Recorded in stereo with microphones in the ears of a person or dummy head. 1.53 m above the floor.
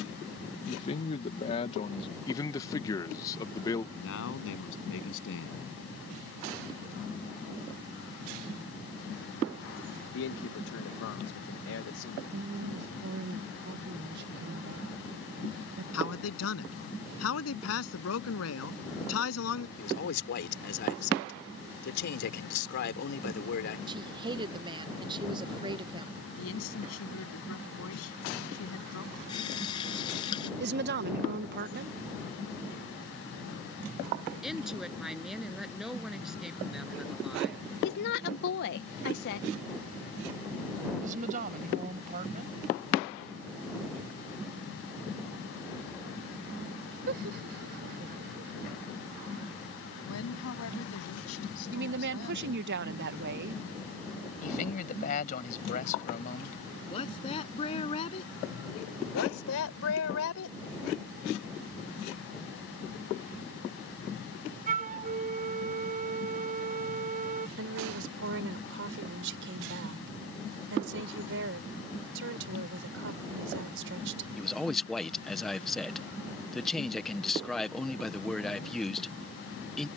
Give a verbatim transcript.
He fingered the badge on his... Even the figures of the bill... Now they must make a stand. The innkeeper turned and frowned, an air that seemed to... How had they done it? How had they passed the broken rail, the ties along... He was always white, as I have said. The change I can describe only by the word I... She hated the man, and she was afraid of him. The instant she heard the gruff voice, she had trouble. Is Madame in her own apartment? Into it, my men, and let no one escape from that little lie. He's not a boy, I said. Is Madame in her own apartment? When, however, the witch... You mean the man pushing you down in that way? He fingered the badge on his breast for a moment. What's that, Brer Rabbit? What's that, Brer Rabbit? Henry was pouring out coffee when she came back, and Saint Hubert turned to her with a cup in his outstretched. He was always white, as I have said. The change I can describe only by the word I have used. In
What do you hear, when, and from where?
0.7 s a man speaking: 30° left (ahead or behind)
2.3 s a man speaking: 20° left (ahead or behind)
4.0 s a man speaking: 75° left (ahead or behind)
10.1 s a man speaking: 75° left (ahead or behind)
12.3 s a woman speaking: 60° right (ahead or behind)
15.9 s a man speaking: 85° left
19.8 s a man speaking: 65° left (ahead or behind)
23.9 s a woman speaking: 25° right (ahead or behind)
26.3 s a woman speaking: 85° left
29.3 s a running tap: 30° left (ahead or behind)
30.6 s a woman speaking: 55° right (ahead or behind)
34.4 s a woman speaking: centre (ahead or behind)
37.8 s a woman speaking: 60° left (ahead or behind)
41.0 s a woman speaking: 45° right (ahead or behind)
47.1 s laughter: 55° right (ahead or behind)
50.1 s a woman speaking: 90° left
51.7 s a woman speaking: 60° right (ahead or behind)
54.4 s a man speaking: 45° left (ahead or behind)
56.9 s a woman speaking: 30° left (ahead or behind)
59.1 s a woman speaking: 85° left
64.7 s a flute: 40° right (ahead or behind)
67.6 s a woman speaking: 70° right (ahead or behind)
74.4 s a man speaking: 5° left (ahead or behind)